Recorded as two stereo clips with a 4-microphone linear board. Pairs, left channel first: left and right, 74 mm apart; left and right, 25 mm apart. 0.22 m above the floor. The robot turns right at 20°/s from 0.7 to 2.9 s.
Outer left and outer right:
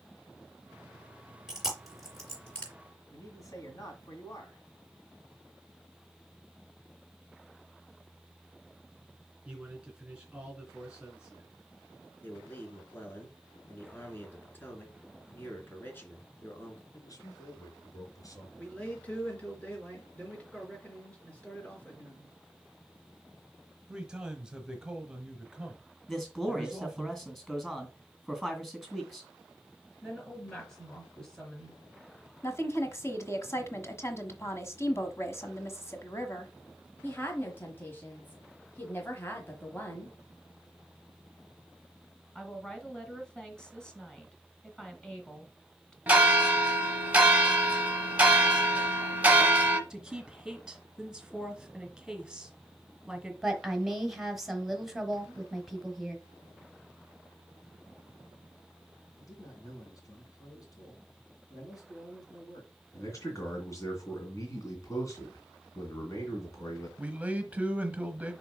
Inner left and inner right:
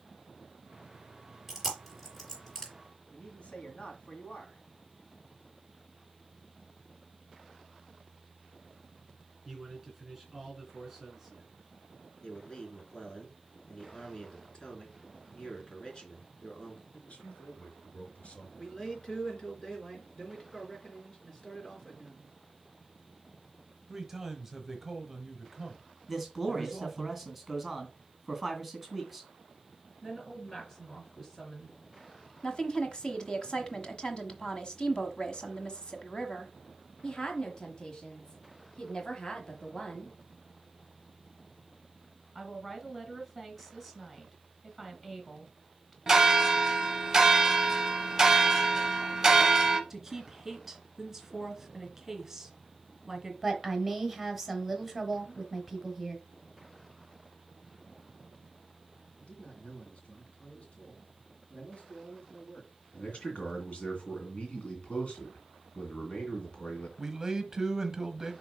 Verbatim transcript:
You needn't say you're not, for you are. He wanted to finish all before sunset. He would lead McClellan and the Army of the Potomac nearer to Richmond, your own. It was too early to broke the sun. We lay to until daylight, then we took our reckonings and started off again. Three times have they called on you to come. This glorious efflorescence goes on for five or six weeks. Then old Maximoff was summoned. Nothing can exceed the excitement attendant upon a steamboat race on the Mississippi River. He had no temptations. He'd never had but the one. I will write a letter of thanks this night, if I am able, to keep hate thenceforth in a case, like a... But I may have some little trouble with my people here. I did not know I was drunk, I was told. But I must go on with my work. An extra guard was therefore immediately posted when the remainder of the party left. We lay to until day...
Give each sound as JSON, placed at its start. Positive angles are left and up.
{"t": 1.5, "sound": "chewing", "side_deg": -10, "distance_m": 4.5}
{"t": 3.1, "sound": "a man speaking", "side_deg": 50, "distance_m": 2.0}
{"t": 9.4, "sound": "a man speaking", "side_deg": -15, "distance_m": 3.0}
{"t": 12.2, "sound": "a man speaking", "side_deg": 30, "distance_m": 3.0}
{"t": 16.9, "sound": "a man speaking", "side_deg": 50, "distance_m": 3.0}
{"t": 18.6, "sound": "a man speaking", "side_deg": 15, "distance_m": 3.5}
{"t": 23.9, "sound": "a man speaking", "side_deg": -15, "distance_m": 1.1}
{"t": 26.1, "sound": "a man speaking", "side_deg": 0, "distance_m": 2.0}
{"t": 30.0, "sound": "a woman speaking", "side_deg": 10, "distance_m": 4.0}
{"t": 32.4, "sound": "a woman speaking", "side_deg": 35, "distance_m": 1.3}
{"t": 37.0, "sound": "a woman speaking", "side_deg": 25, "distance_m": 1.5}
{"t": 42.4, "sound": "a woman speaking", "side_deg": 10, "distance_m": 1.8}
{"t": 46.1, "sound": "a bell", "side_deg": -20, "distance_m": 1.2}
{"t": 49.9, "sound": "a woman speaking", "side_deg": -10, "distance_m": 1.5}
{"t": 53.4, "sound": "a woman speaking", "side_deg": -5, "distance_m": 1.6}
{"t": 59.2, "sound": "a man speaking", "side_deg": 55, "distance_m": 2.5}
{"t": 62.9, "sound": "a man speaking", "side_deg": 45, "distance_m": 2.5}
{"t": 67.0, "sound": "a man speaking", "side_deg": -20, "distance_m": 1.0}